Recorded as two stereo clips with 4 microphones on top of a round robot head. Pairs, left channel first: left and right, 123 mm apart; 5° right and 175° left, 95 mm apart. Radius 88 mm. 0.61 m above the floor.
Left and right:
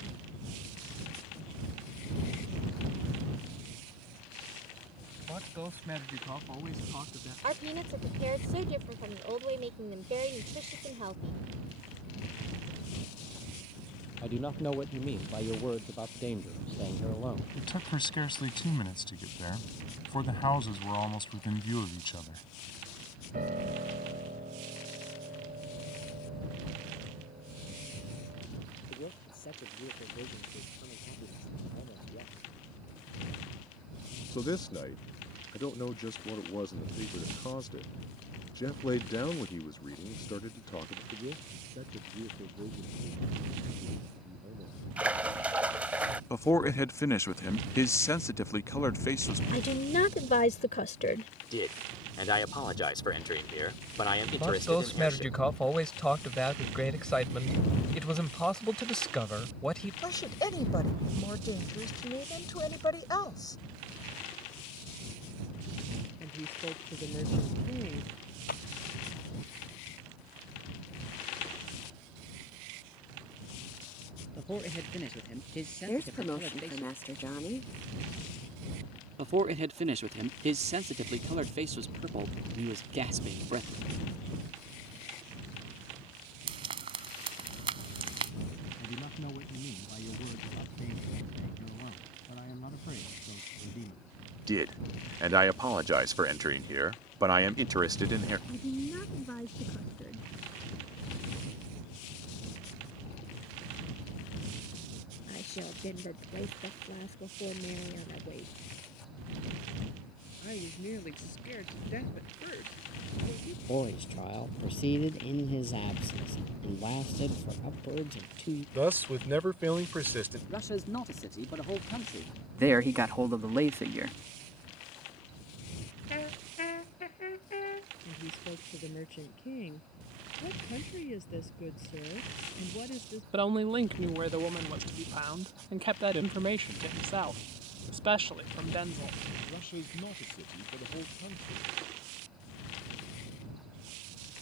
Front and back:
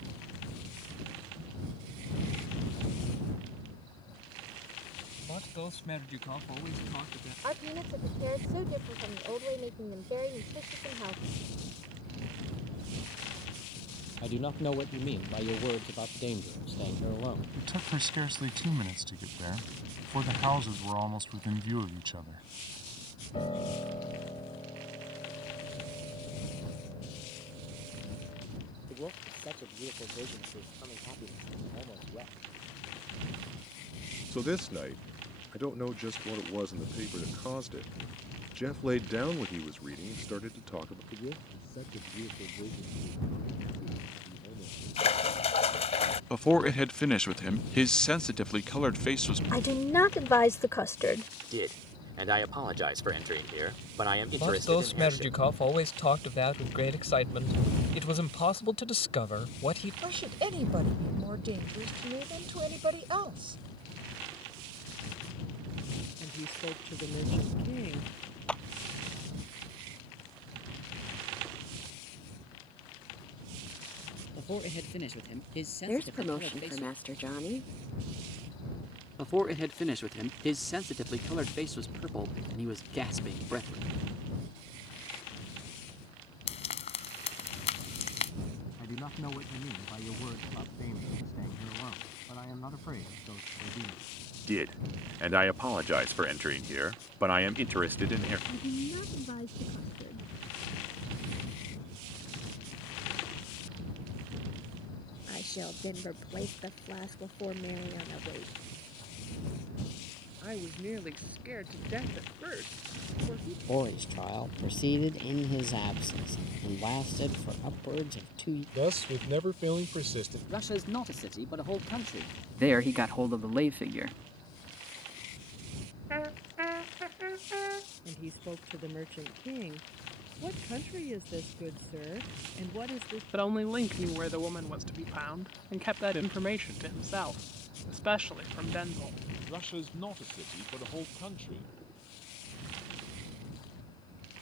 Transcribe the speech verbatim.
What ghost map do Top always talk about? Our peanuts are prepared so different from the old way, making them very nutritious and healthy. I do not know what you mean by your words about the danger of staying here alone. It took her scarcely two minutes to get there, for the houses were almost within view of each other. The work is such a beautiful vision to coming happiness and almost yet. So this night, I don't know just what it was in the paper that caused it. Jeff laid down what he was reading and started to talk about the gift. Such a beautiful vision. Before it had finished with him, his sensitively colored face was... I do not advise the custard. Did, and I apologize for entering here, but I am interested in airship. Merjikov always talked about with great excitement. It was impossible to discover what he... Why should anybody be more dangerous to me than to anybody else? And he spoke to the merchant king. Before it had finished with him, his sensitive... There's promotion for Master Johnny. Before it had finished with him, his sensitively colored face was purple, and he was gasping breathless. I do not know what you mean by your words about staying here alone, but I am not afraid of those redeemers. Did, and I apologize for entering here, but I am interested in air... I do not advise the custard. I shall then replace the flask before Mariana wakes. I was nearly scared to death at first. Boy's trial proceeded in his absence and lasted for upwards of two... Thus, with never failing persistence... Russia is not a city, but a whole country. There he got hold of the lay figure. And he spoke to the merchant king. What country is this, good sir? And what is this? But only Link knew where the woman was to be found, and kept that information to himself, especially from Denzel. Russia is not a city, but a whole country.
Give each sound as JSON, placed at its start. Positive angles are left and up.
{"t": 5.2, "sound": "a man speaking", "azimuth_deg": -10}
{"t": 7.4, "sound": "a woman speaking", "azimuth_deg": -120}
{"t": 14.2, "sound": "a man speaking", "azimuth_deg": 10}
{"t": 17.6, "sound": "a man speaking", "azimuth_deg": 140}
{"t": 23.3, "sound": "a piano", "azimuth_deg": -55}
{"t": 28.9, "sound": "a man speaking", "azimuth_deg": 70}
{"t": 34.3, "sound": "a man speaking", "azimuth_deg": 100}
{"t": 41.1, "sound": "a man speaking", "azimuth_deg": -45}
{"t": 45.0, "sound": "a splash", "azimuth_deg": -10}
{"t": 46.3, "sound": "a man speaking", "azimuth_deg": 70}
{"t": 49.5, "sound": "a woman speaking", "azimuth_deg": 55}
{"t": 51.5, "sound": "a man speaking", "azimuth_deg": 140}
{"t": 54.3, "sound": "a man speaking", "azimuth_deg": 5}
{"t": 60.0, "sound": "a woman speaking", "azimuth_deg": 150}
{"t": 66.2, "sound": "a woman speaking", "azimuth_deg": 10}
{"t": 68.5, "sound": "a clap", "azimuth_deg": 75}
{"t": 74.4, "sound": "a man speaking", "azimuth_deg": 5}
{"t": 75.9, "sound": "a woman speaking", "azimuth_deg": 45}
{"t": 79.2, "sound": "a man speaking", "azimuth_deg": -95}
{"t": 86.5, "sound": "frying", "azimuth_deg": -35}
{"t": 88.8, "sound": "a man speaking", "azimuth_deg": 50}
{"t": 94.5, "sound": "a man speaking", "azimuth_deg": -125}
{"t": 98.5, "sound": "a woman speaking", "azimuth_deg": 5}
{"t": 105.3, "sound": "a woman speaking", "azimuth_deg": 40}
{"t": 110.4, "sound": "a woman speaking", "azimuth_deg": 100}
{"t": 113.7, "sound": "a man speaking", "azimuth_deg": 35}
{"t": 118.8, "sound": "a man speaking", "azimuth_deg": -165}
{"t": 120.5, "sound": "a man speaking", "azimuth_deg": 30}
{"t": 122.5, "sound": "a man speaking", "azimuth_deg": -135}
{"t": 126.1, "sound": "a trumpet", "azimuth_deg": 110}
{"t": 128.1, "sound": "a woman speaking", "azimuth_deg": 105}
{"t": 133.3, "sound": "a woman speaking", "azimuth_deg": -110}
{"t": 139.5, "sound": "a man speaking", "azimuth_deg": 75}